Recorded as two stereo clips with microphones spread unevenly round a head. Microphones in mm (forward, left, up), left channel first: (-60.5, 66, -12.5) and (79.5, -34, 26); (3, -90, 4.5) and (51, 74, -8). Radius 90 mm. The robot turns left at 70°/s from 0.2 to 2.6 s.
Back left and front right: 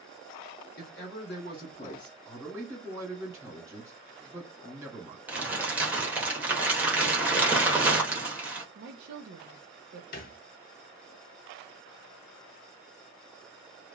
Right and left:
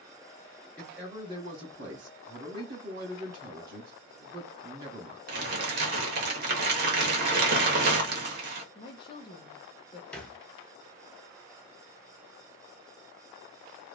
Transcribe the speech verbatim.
If ever there was a place utterly devoid of intelligence, but never mind. My children, if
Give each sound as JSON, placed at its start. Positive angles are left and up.
{"t": 0.8, "sound": "a man speaking", "azimuth_deg": 170, "distance_m": 2.0}
{"t": 5.3, "sound": "crumpling", "azimuth_deg": 50, "distance_m": 1.3}
{"t": 8.8, "sound": "a woman speaking", "azimuth_deg": -50, "distance_m": 0.7}
{"t": 10.1, "sound": "a thud", "azimuth_deg": 175, "distance_m": 0.7}